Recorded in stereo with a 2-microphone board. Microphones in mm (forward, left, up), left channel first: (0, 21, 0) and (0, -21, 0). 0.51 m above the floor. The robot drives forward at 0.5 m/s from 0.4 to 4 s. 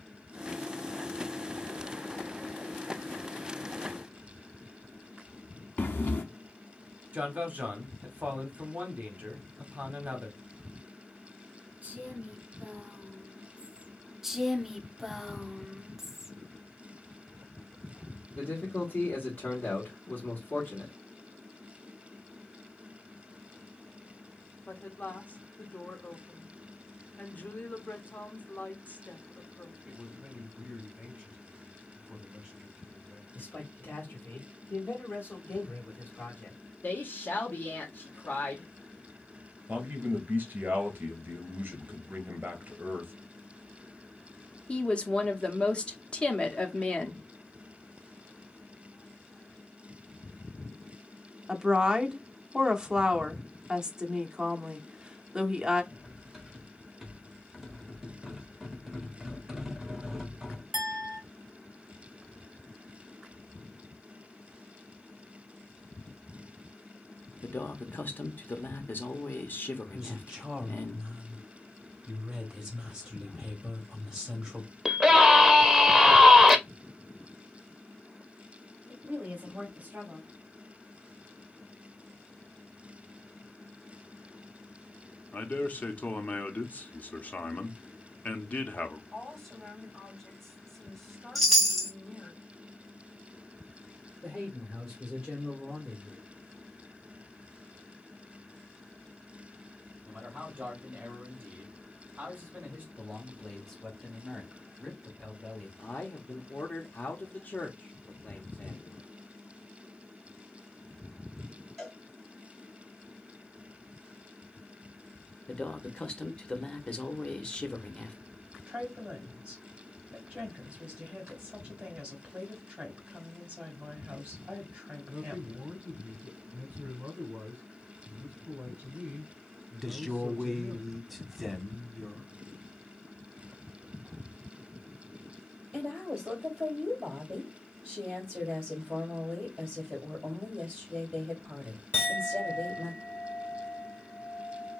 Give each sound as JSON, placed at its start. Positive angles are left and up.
{"t": 5.8, "sound": "breathing", "side_deg": 60, "distance_m": 1.0}
{"t": 7.1, "sound": "a man speaking", "side_deg": -40, "distance_m": 1.2}
{"t": 11.8, "sound": "a woman speaking", "side_deg": -35, "distance_m": 1.8}
{"t": 14.2, "sound": "a woman speaking", "side_deg": -10, "distance_m": 0.8}
{"t": 18.4, "sound": "a man speaking", "side_deg": 45, "distance_m": 1.8}
{"t": 24.7, "sound": "a woman speaking", "side_deg": 40, "distance_m": 1.0}
{"t": 29.9, "sound": "a man speaking", "side_deg": -25, "distance_m": 3.0}
{"t": 33.3, "sound": "a man speaking", "side_deg": 55, "distance_m": 1.9}
{"t": 36.8, "sound": "a woman speaking", "side_deg": 50, "distance_m": 1.5}
{"t": 39.7, "sound": "a man speaking", "side_deg": -50, "distance_m": 2.5}
{"t": 44.7, "sound": "a woman speaking", "side_deg": 25, "distance_m": 0.9}
{"t": 51.5, "sound": "a woman speaking", "side_deg": -15, "distance_m": 0.8}
{"t": 55.9, "sound": "cutlery clinking", "side_deg": -5, "distance_m": 1.1}
{"t": 60.7, "sound": "a clink", "side_deg": -10, "distance_m": 2.0}
{"t": 67.4, "sound": "a man speaking", "side_deg": 55, "distance_m": 1.1}
{"t": 69.9, "sound": "a woman speaking", "side_deg": -20, "distance_m": 2.0}
{"t": 74.8, "sound": "a scream", "side_deg": 0, "distance_m": 0.8}
{"t": 78.9, "sound": "a woman speaking", "side_deg": -35, "distance_m": 1.5}
{"t": 85.3, "sound": "a man speaking", "side_deg": 40, "distance_m": 0.9}
{"t": 89.1, "sound": "a woman speaking", "side_deg": 5, "distance_m": 2.5}
{"t": 91.3, "sound": "a chime", "side_deg": 0, "distance_m": 1.3}
{"t": 94.2, "sound": "a man speaking", "side_deg": -15, "distance_m": 2.0}
{"t": 100.0, "sound": "a man speaking", "side_deg": -30, "distance_m": 2.5}
{"t": 103.0, "sound": "a man speaking", "side_deg": 10, "distance_m": 2.0}
{"t": 105.8, "sound": "a man speaking", "side_deg": 40, "distance_m": 0.9}
{"t": 111.8, "sound": "a cowbell", "side_deg": 0, "distance_m": 3.0}
{"t": 115.5, "sound": "a man speaking", "side_deg": 25, "distance_m": 0.9}
{"t": 118.7, "sound": "a woman speaking", "side_deg": -30, "distance_m": 3.0}
{"t": 125.1, "sound": "a man speaking", "side_deg": -40, "distance_m": 1.8}
{"t": 129.8, "sound": "a man speaking", "side_deg": 0, "distance_m": 1.0}
{"t": 135.7, "sound": "a woman speaking", "side_deg": -30, "distance_m": 3.0}
{"t": 141.9, "sound": "a clink", "side_deg": 50, "distance_m": 1.3}